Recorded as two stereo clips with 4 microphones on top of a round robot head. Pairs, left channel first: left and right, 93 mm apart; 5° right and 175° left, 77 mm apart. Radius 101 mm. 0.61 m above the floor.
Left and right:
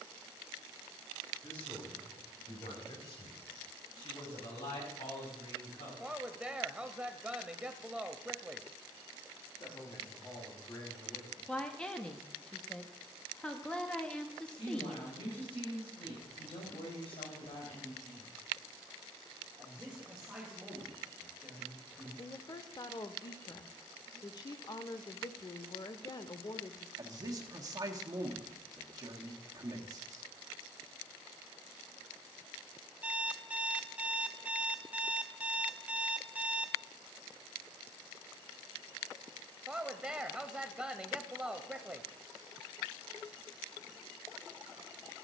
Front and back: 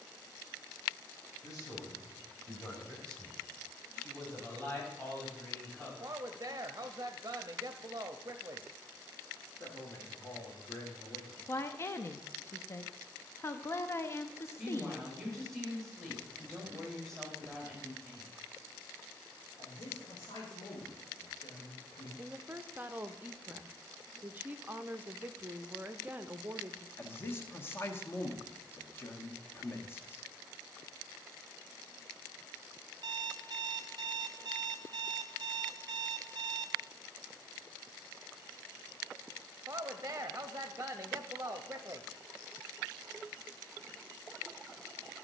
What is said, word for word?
This story began very small. She was of a light olive green color. Forward there! How's that gun? And get below, quickly! Step over to the hall of the Grand Delivery. Why, Annie, he said, how glad I am to see you. Meanwhile, you're just eating sleep. You don't worry yourself about anything. At this precise moment, in the first battle of Utrecht, the chief honors of victory were again awarded to... At this precise moment, the journey commences. Forward there! How's that gun? And get below, quickly!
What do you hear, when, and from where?
1.4 s a man speaking: 35° left, 4 m; by 3.9 s 95° left, 3 m
4.0 s a man speaking: 65° left, 4 m
6.0 s a woman speaking: 165° right, 0.7 m
9.6 s a man speaking: 45° left, 2.5 m
11.5 s a woman speaking: 20° left, 0.6 m
14.6 s a woman speaking: 80° left, 4 m
19.6 s a man speaking: 10° right, 2.5 m
22.2 s a woman speaking: 115° left, 0.8 m
27.0 s a man speaking: 55° right, 1.1 m
33.0 s an alarm clock: 165° right, 0.6 m
39.7 s a woman speaking: 160° right, 0.9 m